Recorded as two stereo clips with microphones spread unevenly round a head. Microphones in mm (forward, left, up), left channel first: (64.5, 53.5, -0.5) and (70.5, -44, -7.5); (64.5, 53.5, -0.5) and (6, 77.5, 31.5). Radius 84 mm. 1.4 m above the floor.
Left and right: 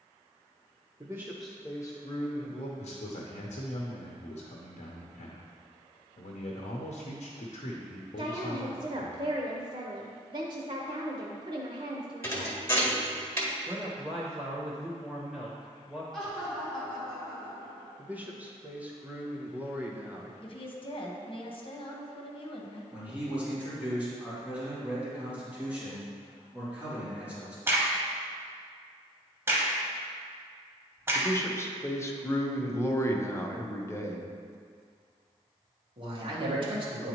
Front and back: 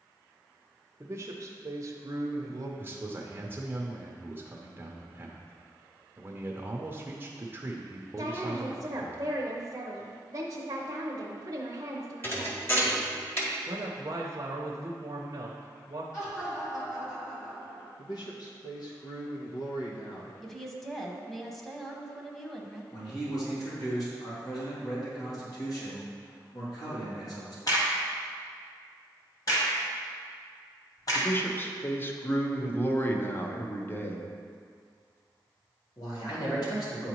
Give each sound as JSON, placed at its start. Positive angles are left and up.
{"t": 1.0, "sound": "a man speaking", "azimuth_deg": -155, "distance_m": 0.5}
{"t": 2.8, "sound": "a man speaking", "azimuth_deg": 95, "distance_m": 0.8}
{"t": 8.2, "sound": "a woman speaking", "azimuth_deg": -135, "distance_m": 0.7}
{"t": 12.2, "sound": "a thud", "azimuth_deg": 40, "distance_m": 1.8}
{"t": 13.7, "sound": "a man speaking", "azimuth_deg": 180, "distance_m": 0.6}
{"t": 16.1, "sound": "laughter", "azimuth_deg": 5, "distance_m": 1.9}
{"t": 18.0, "sound": "a man speaking", "azimuth_deg": -10, "distance_m": 0.9}
{"t": 20.4, "sound": "a woman speaking", "azimuth_deg": 60, "distance_m": 1.2}
{"t": 22.9, "sound": "a man speaking", "azimuth_deg": -10, "distance_m": 2.5}
{"t": 27.7, "sound": "a crack", "azimuth_deg": -50, "distance_m": 1.3}
{"t": 31.1, "sound": "a man speaking", "azimuth_deg": 30, "distance_m": 0.9}
{"t": 36.0, "sound": "a man speaking", "azimuth_deg": -55, "distance_m": 1.9}